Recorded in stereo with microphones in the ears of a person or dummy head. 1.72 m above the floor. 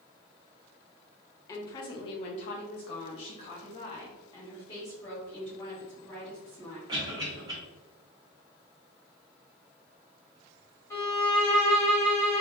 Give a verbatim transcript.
And presently, when Toddy was gone, she caught his eye, and her face broke into one of its brightest smiles.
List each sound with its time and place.
1.5 s a woman speaking: 20° left (ahead or behind), 0.7 m; by 6.8 s 25° left (ahead or behind), 2.5 m
6.9 s a cough: 20° right (ahead or behind), 1.5 m
10.9 s a violin: 20° left (ahead or behind), 1.6 m